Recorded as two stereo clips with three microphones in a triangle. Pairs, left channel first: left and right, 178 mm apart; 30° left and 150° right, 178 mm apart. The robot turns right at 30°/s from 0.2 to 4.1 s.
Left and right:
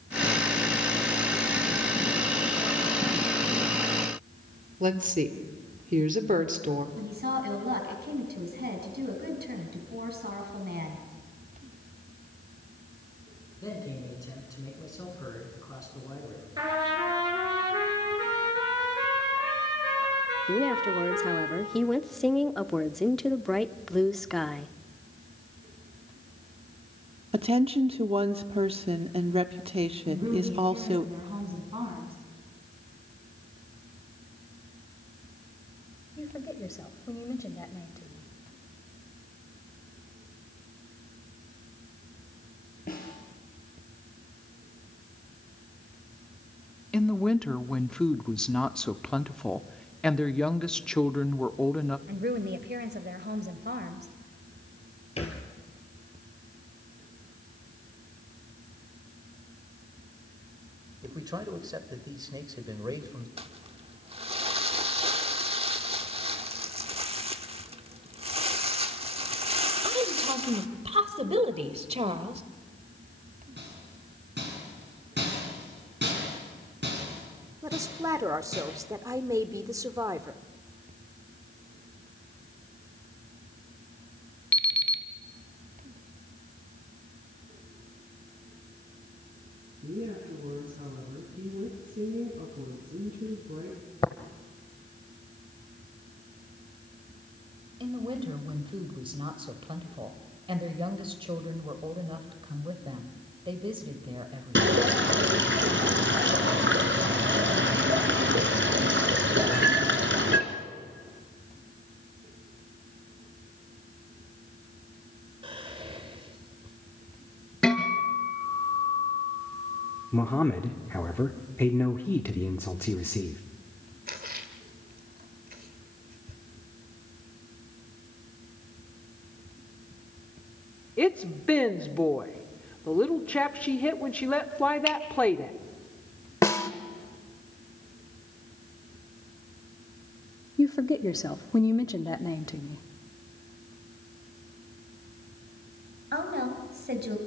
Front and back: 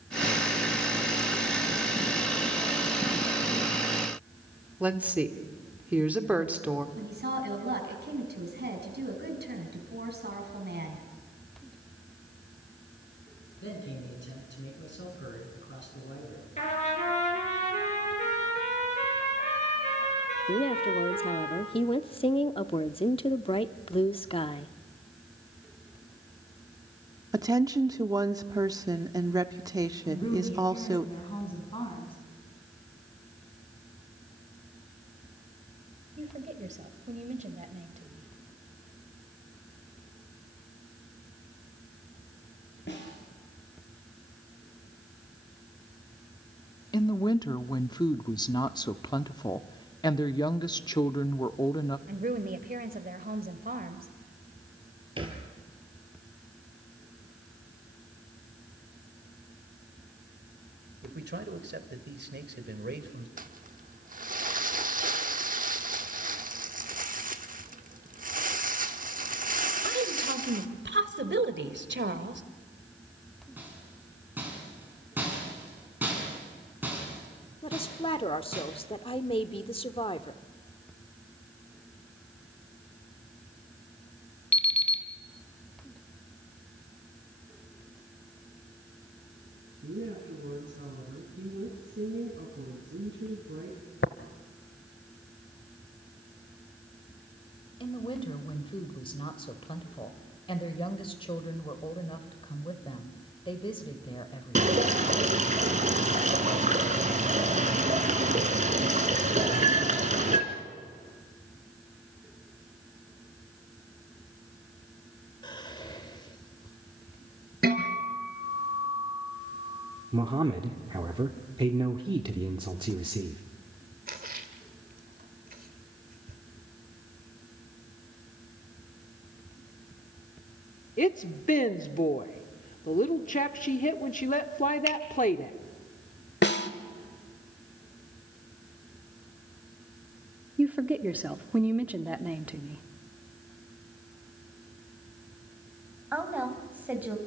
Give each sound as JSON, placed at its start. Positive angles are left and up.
{"t": 4.8, "sound": "a woman speaking", "azimuth_deg": -70, "distance_m": 1.6}
{"t": 7.0, "sound": "a woman speaking", "azimuth_deg": -120, "distance_m": 5.0}
{"t": 13.6, "sound": "a man speaking", "azimuth_deg": 20, "distance_m": 7.5}
{"t": 16.6, "sound": "a trumpet", "azimuth_deg": -25, "distance_m": 7.0}
{"t": 20.5, "sound": "a woman speaking", "azimuth_deg": 0, "distance_m": 0.7}
{"t": 27.3, "sound": "a woman speaking", "azimuth_deg": -100, "distance_m": 0.8}
{"t": 30.1, "sound": "a woman speaking", "azimuth_deg": -30, "distance_m": 5.5}
{"t": 36.2, "sound": "a woman speaking", "azimuth_deg": 165, "distance_m": 2.5}
{"t": 42.9, "sound": "a snare drum", "azimuth_deg": 50, "distance_m": 6.0}
{"t": 46.9, "sound": "a woman speaking", "azimuth_deg": 10, "distance_m": 0.7}
{"t": 52.1, "sound": "a woman speaking", "azimuth_deg": -115, "distance_m": 2.0}
{"t": 55.2, "sound": "a thud", "azimuth_deg": 150, "distance_m": 3.5}
{"t": 61.0, "sound": "a man speaking", "azimuth_deg": -160, "distance_m": 2.5}
{"t": 63.4, "sound": "crumpling", "azimuth_deg": -135, "distance_m": 1.0}
{"t": 69.8, "sound": "a woman speaking", "azimuth_deg": -145, "distance_m": 1.8}
{"t": 73.6, "sound": "a rattle", "azimuth_deg": -70, "distance_m": 7.0}
{"t": 77.6, "sound": "a woman speaking", "azimuth_deg": -25, "distance_m": 1.2}
{"t": 84.5, "sound": "an alarm clock", "azimuth_deg": 85, "distance_m": 1.5}
{"t": 89.8, "sound": "a woman speaking", "azimuth_deg": -135, "distance_m": 5.0}
{"t": 94.0, "sound": "tapping", "azimuth_deg": 25, "distance_m": 0.7}
{"t": 97.8, "sound": "a woman speaking", "azimuth_deg": -30, "distance_m": 2.0}
{"t": 104.5, "sound": "dripping", "azimuth_deg": -100, "distance_m": 2.5}
{"t": 109.4, "sound": "a clink", "azimuth_deg": 75, "distance_m": 1.3}
{"t": 115.4, "sound": "whispering", "azimuth_deg": -35, "distance_m": 2.5}
{"t": 117.6, "sound": "a guitar", "azimuth_deg": 175, "distance_m": 4.0}
{"t": 120.1, "sound": "a man speaking", "azimuth_deg": 160, "distance_m": 1.2}
{"t": 124.1, "sound": "a splash", "azimuth_deg": -120, "distance_m": 2.0}
{"t": 131.0, "sound": "a woman speaking", "azimuth_deg": 10, "distance_m": 1.1}
{"t": 134.9, "sound": "a finger snap", "azimuth_deg": -100, "distance_m": 1.0}
{"t": 136.4, "sound": "a snare drum", "azimuth_deg": 15, "distance_m": 1.2}
{"t": 140.6, "sound": "a woman speaking", "azimuth_deg": 140, "distance_m": 0.9}
{"t": 146.1, "sound": "a woman speaking", "azimuth_deg": -70, "distance_m": 3.5}